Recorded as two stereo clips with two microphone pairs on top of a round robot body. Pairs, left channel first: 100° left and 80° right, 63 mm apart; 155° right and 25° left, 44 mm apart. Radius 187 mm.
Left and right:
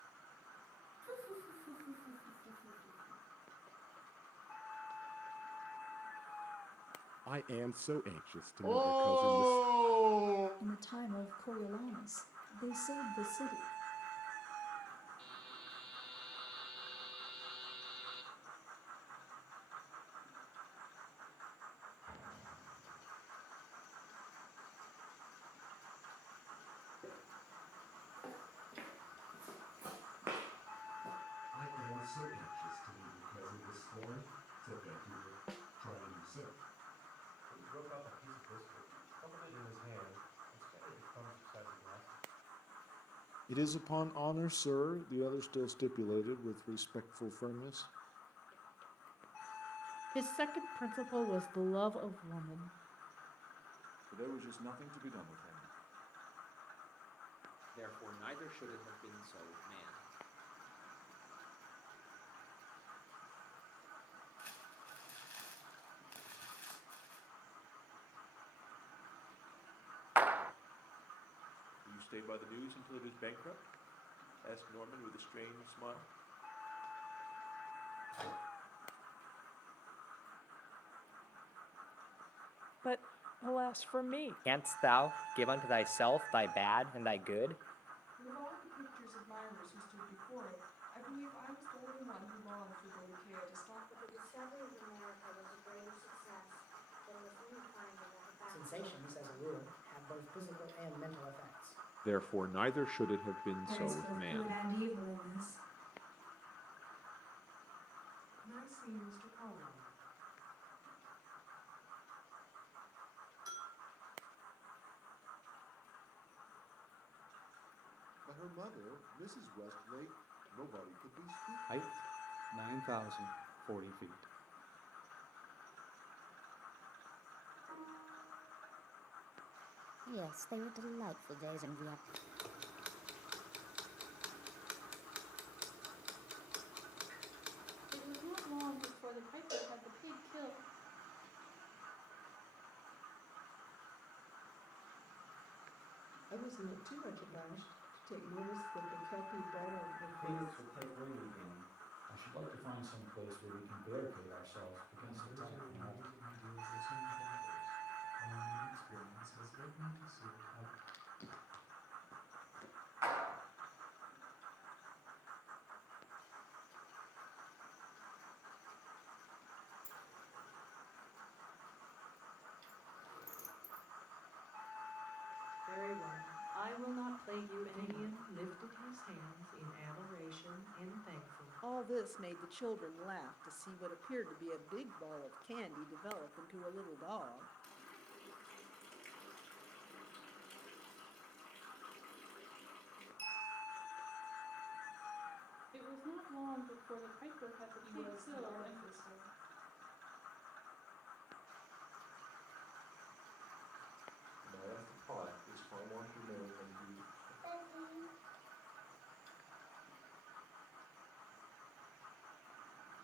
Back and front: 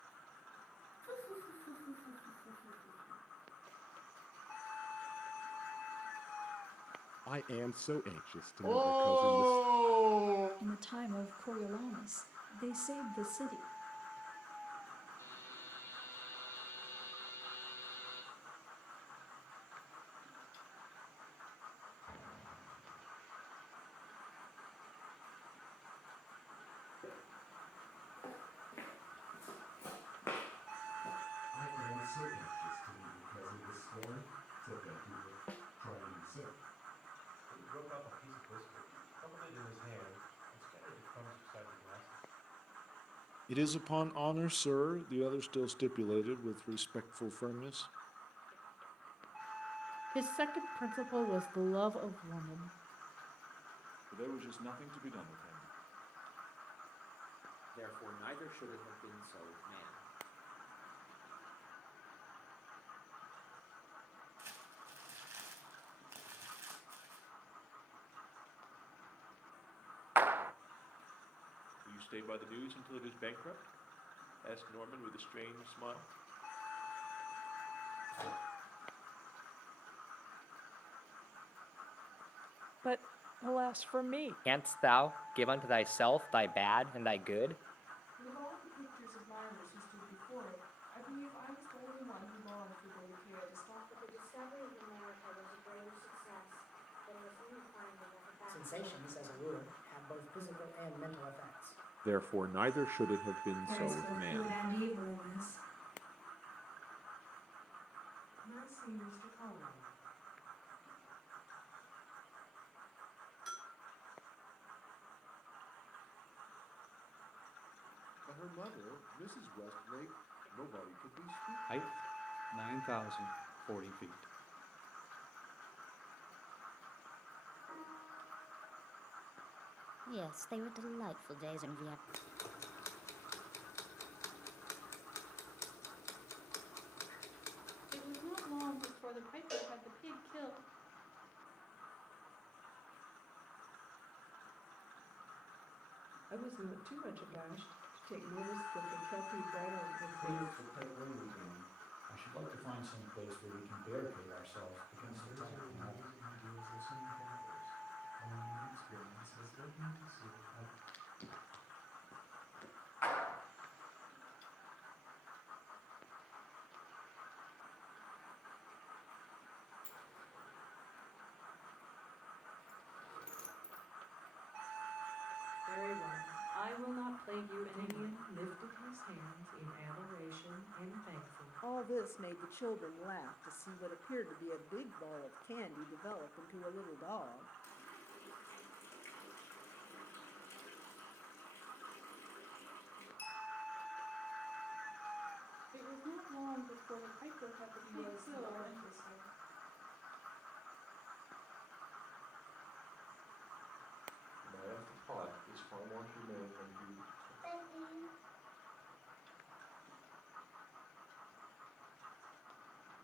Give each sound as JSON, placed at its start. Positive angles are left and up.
{"t": 1.0, "sound": "laughter", "azimuth_deg": -130, "distance_m": 7.5}
{"t": 7.3, "sound": "a man speaking", "azimuth_deg": -115, "distance_m": 0.5}
{"t": 8.6, "sound": "a shout", "azimuth_deg": -20, "distance_m": 1.5}
{"t": 10.6, "sound": "a woman speaking", "azimuth_deg": 95, "distance_m": 1.8}
{"t": 15.2, "sound": "a buzzer", "azimuth_deg": -175, "distance_m": 7.5}
{"t": 22.1, "sound": "an explosion", "azimuth_deg": -130, "distance_m": 8.5}
{"t": 27.0, "sound": "footsteps", "azimuth_deg": 180, "distance_m": 6.5}
{"t": 31.5, "sound": "a man speaking", "azimuth_deg": 180, "distance_m": 7.5}
{"t": 35.5, "sound": "a snare drum", "azimuth_deg": -160, "distance_m": 0.9}
{"t": 37.5, "sound": "a man speaking", "azimuth_deg": -30, "distance_m": 5.0}
{"t": 43.5, "sound": "a man speaking", "azimuth_deg": 115, "distance_m": 0.6}
{"t": 50.1, "sound": "a woman speaking", "azimuth_deg": 45, "distance_m": 1.0}
{"t": 54.1, "sound": "a man speaking", "azimuth_deg": -40, "distance_m": 1.7}
{"t": 57.7, "sound": "a man speaking", "azimuth_deg": 180, "distance_m": 2.5}
{"t": 64.4, "sound": "crumpling", "azimuth_deg": 40, "distance_m": 3.5}
{"t": 70.2, "sound": "a clap", "azimuth_deg": -15, "distance_m": 0.6}
{"t": 71.8, "sound": "a man speaking", "azimuth_deg": 150, "distance_m": 1.6}
{"t": 78.1, "sound": "a microwave", "azimuth_deg": -175, "distance_m": 4.0}
{"t": 82.8, "sound": "a woman speaking", "azimuth_deg": 60, "distance_m": 0.6}
{"t": 84.5, "sound": "a man speaking", "azimuth_deg": 150, "distance_m": 0.6}
{"t": 88.2, "sound": "a woman speaking", "azimuth_deg": -175, "distance_m": 6.0}
{"t": 93.9, "sound": "a woman speaking", "azimuth_deg": 165, "distance_m": 4.5}
{"t": 98.5, "sound": "a man speaking", "azimuth_deg": 170, "distance_m": 4.0}
{"t": 102.0, "sound": "a man speaking", "azimuth_deg": 30, "distance_m": 0.6}
{"t": 103.7, "sound": "a woman speaking", "azimuth_deg": -120, "distance_m": 9.0}
{"t": 108.4, "sound": "a woman speaking", "azimuth_deg": -160, "distance_m": 7.5}
{"t": 113.5, "sound": "a bell", "azimuth_deg": -60, "distance_m": 4.0}
{"t": 118.2, "sound": "a man speaking", "azimuth_deg": -105, "distance_m": 1.6}
{"t": 121.7, "sound": "a man speaking", "azimuth_deg": -85, "distance_m": 1.0}
{"t": 127.7, "sound": "a piano", "azimuth_deg": -35, "distance_m": 5.5}
{"t": 130.1, "sound": "a woman speaking", "azimuth_deg": -55, "distance_m": 0.7}
{"t": 132.1, "sound": "ticking", "azimuth_deg": -150, "distance_m": 1.4}
{"t": 137.9, "sound": "a woman speaking", "azimuth_deg": -95, "distance_m": 3.5}
{"t": 139.5, "sound": "a cowbell", "azimuth_deg": -80, "distance_m": 5.0}
{"t": 146.3, "sound": "a woman speaking", "azimuth_deg": 70, "distance_m": 3.5}
{"t": 150.1, "sound": "a man speaking", "azimuth_deg": -165, "distance_m": 4.5}
{"t": 152.1, "sound": "a man speaking", "azimuth_deg": -65, "distance_m": 4.0}
{"t": 155.0, "sound": "a man speaking", "azimuth_deg": -120, "distance_m": 9.5}
{"t": 160.8, "sound": "a crack", "azimuth_deg": 160, "distance_m": 1.8}
{"t": 163.0, "sound": "a clap", "azimuth_deg": -120, "distance_m": 7.0}
{"t": 169.8, "sound": "a sliding door", "azimuth_deg": 135, "distance_m": 3.5}
{"t": 175.7, "sound": "a woman speaking", "azimuth_deg": -20, "distance_m": 3.5}
{"t": 177.7, "sound": "a woman speaking", "azimuth_deg": -5, "distance_m": 3.5}
{"t": 181.6, "sound": "a woman speaking", "azimuth_deg": -165, "distance_m": 1.5}
{"t": 187.6, "sound": "a running tap", "azimuth_deg": -175, "distance_m": 8.0}
{"t": 193.2, "sound": "a clink", "azimuth_deg": 165, "distance_m": 5.0}
{"t": 195.7, "sound": "a woman speaking", "azimuth_deg": -5, "distance_m": 2.5}
{"t": 197.8, "sound": "a woman speaking", "azimuth_deg": -165, "distance_m": 7.0}
{"t": 204.4, "sound": "a man speaking", "azimuth_deg": -30, "distance_m": 4.0}
{"t": 207.4, "sound": "a child speaking", "azimuth_deg": -75, "distance_m": 4.0}